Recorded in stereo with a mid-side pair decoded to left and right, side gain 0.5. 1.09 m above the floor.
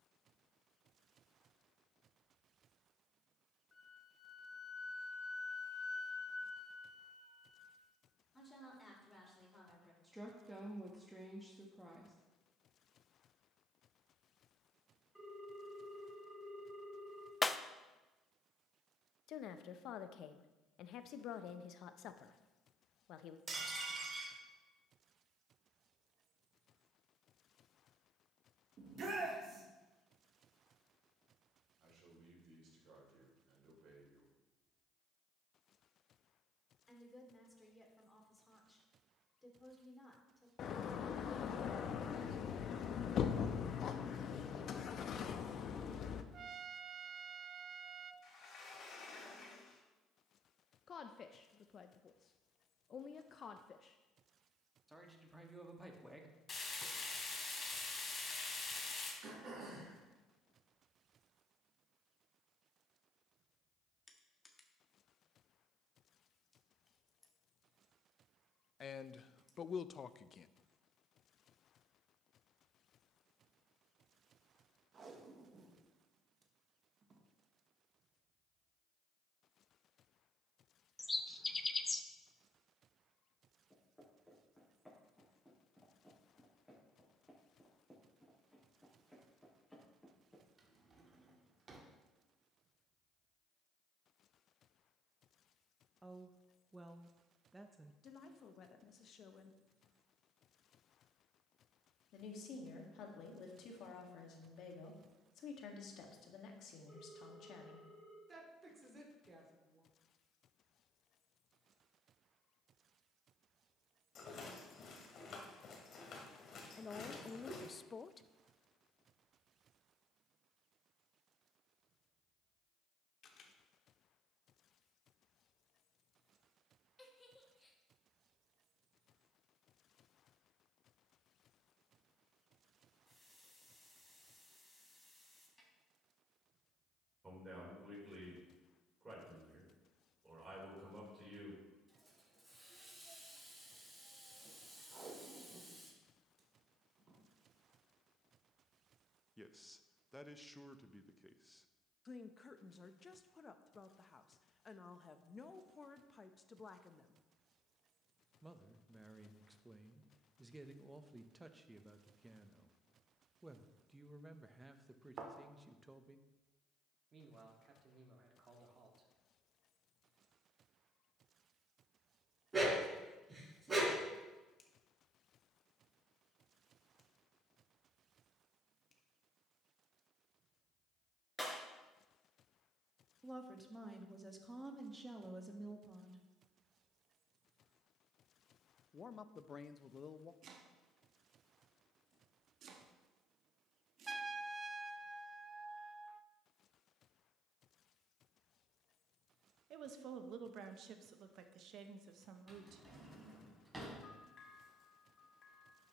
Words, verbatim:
I shall not act rashly, however. Struck dumb with strange surprise. Soon after, father came, and Hepsy brought in his hot supper. While he was... Yes! I shall leave these to guard you, and obey you. And the good master yet from off his haunch deposed me not till... Codfish, replied the voice. Only a codfish. Sorry to deprive you of a pipe, Wag. And, but we'll talk again. Oh, well, that's a delightful weather, Missus Sherwin. The new senior, Huntley, lived too far off for his bagel, so he turned his steps to the next senior's, Tom Channing. That fixes it, gasped one. And all only for sport? Calm down quickly, Crichton, or I will come up to you. Yes, that is sure to be the case. Clean curtains are just put up throughout the house, and I'll have no horrid pipes to blacken them. Mother, Marion explained, is getting awfully touchy about the piano. Well, do you remember half the pretty things you told me? Meanwhile, Captain Nemo had called a halt. Lawford's mind was as calm and shallow as a mill pond. Warm up the brains with a little water. It was full of little brown ships that looked like the shavings of some root.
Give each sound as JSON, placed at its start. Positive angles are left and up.
{"t": 3.7, "sound": "a flute", "azimuth_deg": 35, "distance_m": 1.4}
{"t": 8.3, "sound": "a woman speaking", "azimuth_deg": 15, "distance_m": 4.5}
{"t": 10.0, "sound": "a woman speaking", "azimuth_deg": -10, "distance_m": 1.3}
{"t": 15.2, "sound": "a ringtone", "azimuth_deg": -5, "distance_m": 3.5}
{"t": 17.4, "sound": "breaking glass", "azimuth_deg": 20, "distance_m": 0.6}
{"t": 19.3, "sound": "a woman speaking", "azimuth_deg": 65, "distance_m": 0.7}
{"t": 23.5, "sound": "dishes clattering", "azimuth_deg": -35, "distance_m": 2.0}
{"t": 28.8, "sound": "a shout", "azimuth_deg": -55, "distance_m": 1.5}
{"t": 31.8, "sound": "a man speaking", "azimuth_deg": -65, "distance_m": 3.0}
{"t": 36.9, "sound": "a woman speaking", "azimuth_deg": 10, "distance_m": 2.5}
{"t": 40.6, "sound": "a door slam", "azimuth_deg": 55, "distance_m": 0.8}
{"t": 46.3, "sound": "a trumpet", "azimuth_deg": -50, "distance_m": 0.5}
{"t": 48.2, "sound": "a sliding door", "azimuth_deg": 60, "distance_m": 3.5}
{"t": 50.9, "sound": "a woman speaking", "azimuth_deg": 45, "distance_m": 0.5}
{"t": 54.9, "sound": "a man speaking", "azimuth_deg": -10, "distance_m": 1.8}
{"t": 56.5, "sound": "frying", "azimuth_deg": 35, "distance_m": 2.5}
{"t": 59.2, "sound": "throat clearing", "azimuth_deg": -60, "distance_m": 4.5}
{"t": 64.1, "sound": "crushing", "azimuth_deg": 15, "distance_m": 1.5}
{"t": 68.8, "sound": "a man speaking", "azimuth_deg": 40, "distance_m": 0.5}
{"t": 74.9, "sound": "tape being pulled", "azimuth_deg": -45, "distance_m": 1.2}
{"t": 81.0, "sound": "a bird", "azimuth_deg": 15, "distance_m": 0.7}
{"t": 83.7, "sound": "footsteps", "azimuth_deg": -5, "distance_m": 5.0}
{"t": 90.6, "sound": "a drawer", "azimuth_deg": -40, "distance_m": 1.7}
{"t": 96.0, "sound": "a woman speaking", "azimuth_deg": -20, "distance_m": 0.6}
{"t": 98.0, "sound": "a woman speaking", "azimuth_deg": 55, "distance_m": 1.1}
{"t": 102.1, "sound": "a woman speaking", "azimuth_deg": 65, "distance_m": 1.9}
{"t": 106.9, "sound": "a ringtone", "azimuth_deg": -25, "distance_m": 4.5}
{"t": 108.3, "sound": "a woman speaking", "azimuth_deg": -35, "distance_m": 2.5}
{"t": 114.2, "sound": "a rattle", "azimuth_deg": 55, "distance_m": 2.0}
{"t": 116.8, "sound": "a woman speaking", "azimuth_deg": 30, "distance_m": 0.5}
{"t": 123.2, "sound": "a camera shutter", "azimuth_deg": 55, "distance_m": 1.3}
{"t": 127.0, "sound": "a giggle", "azimuth_deg": 10, "distance_m": 1.7}
{"t": 133.0, "sound": "a running tap", "azimuth_deg": 15, "distance_m": 4.5}
{"t": 135.6, "sound": "a snare drum", "azimuth_deg": -5, "distance_m": 4.5}
{"t": 137.2, "sound": "a man speaking", "azimuth_deg": -30, "distance_m": 4.0}
{"t": 141.9, "sound": "a hiss", "azimuth_deg": -10, "distance_m": 4.0}
{"t": 144.9, "sound": "tape being pulled", "azimuth_deg": -50, "distance_m": 2.0}
{"t": 149.4, "sound": "a man speaking", "azimuth_deg": 0, "distance_m": 0.7}
{"t": 152.1, "sound": "a woman speaking", "azimuth_deg": 30, "distance_m": 0.9}
{"t": 158.4, "sound": "a man speaking", "azimuth_deg": -15, "distance_m": 0.9}
{"t": 165.2, "sound": "a thud", "azimuth_deg": -55, "distance_m": 1.7}
{"t": 167.1, "sound": "a man speaking", "azimuth_deg": -45, "distance_m": 1.8}
{"t": 172.5, "sound": "a dog barking", "azimuth_deg": -30, "distance_m": 5.0}
{"t": 174.6, "sound": "a finger snap", "azimuth_deg": 30, "distance_m": 1.5}
{"t": 181.4, "sound": "breaking glass", "azimuth_deg": 5, "distance_m": 4.5}
{"t": 183.2, "sound": "a woman speaking", "azimuth_deg": -20, "distance_m": 1.6}
{"t": 188.9, "sound": "a man speaking", "azimuth_deg": 35, "distance_m": 0.6}
{"t": 190.4, "sound": "chopping", "azimuth_deg": -60, "distance_m": 1.1}
{"t": 194.1, "sound": "a trumpet", "azimuth_deg": -25, "distance_m": 0.6}
{"t": 199.7, "sound": "a woman speaking", "azimuth_deg": -70, "distance_m": 0.9}
{"t": 202.5, "sound": "a drawer", "azimuth_deg": -20, "distance_m": 3.5}
{"t": 204.0, "sound": "a bell", "azimuth_deg": 45, "distance_m": 1.9}